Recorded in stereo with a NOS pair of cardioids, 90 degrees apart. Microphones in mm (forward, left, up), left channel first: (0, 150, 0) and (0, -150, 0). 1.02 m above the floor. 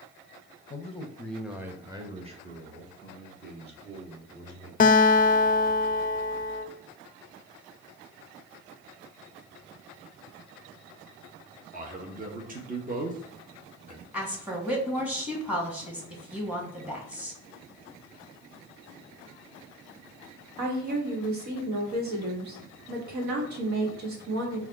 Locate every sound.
0.7 s a man speaking: 30° left, 0.7 m; by 4.7 s 40° right, 2.5 m
4.8 s a guitar: 30° left, 0.5 m
11.7 s a man speaking: 30° right, 0.9 m
14.1 s a woman speaking: 5° right, 1.9 m
20.6 s a woman speaking: 65° right, 1.5 m